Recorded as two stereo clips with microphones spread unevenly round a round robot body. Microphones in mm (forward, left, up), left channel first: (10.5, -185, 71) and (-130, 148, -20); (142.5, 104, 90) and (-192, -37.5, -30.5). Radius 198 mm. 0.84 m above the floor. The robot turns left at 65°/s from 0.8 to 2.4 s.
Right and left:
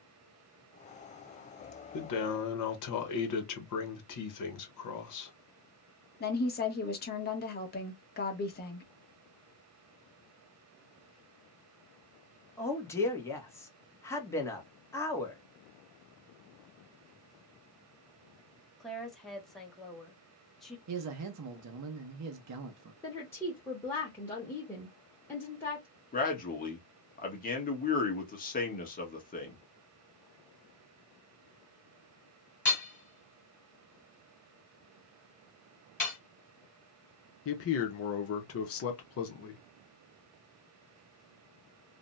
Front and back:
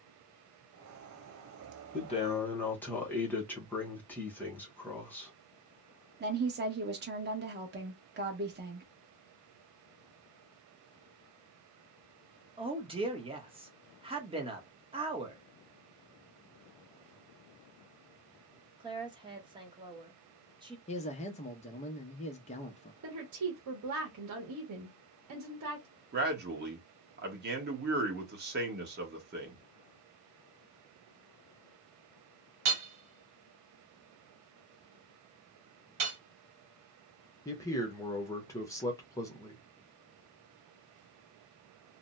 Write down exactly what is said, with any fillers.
Sit down, and I'll tell Ada to bring the tea things across. Then he said he was turned on to helping, God be thanked. Oh dear, yes. Had been up hour. Clara's head sank lower. She he is a handsome old gentleman, and he is gallant for that her teeth were black and uneven, and in fact... Gradually, I began to weary with the sameness of the thing. He appeared, moreover, to have slept pleasantly.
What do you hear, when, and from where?
1.9 s a man speaking: 55° right, 1.0 m; by 5.3 s 85° right, 1.0 m
6.2 s a woman speaking: 140° right, 1.0 m
12.6 s a man speaking: 165° right, 1.0 m
18.8 s a woman speaking: straight behind, 1.0 m
20.9 s a man speaking: 105° left, 0.5 m
23.0 s a woman speaking: 160° right, 1.1 m
26.1 s a man speaking: 140° right, 1.1 m
32.6 s hammering: 130° right, 1.6 m
37.5 s a man speaking: 95° right, 0.6 m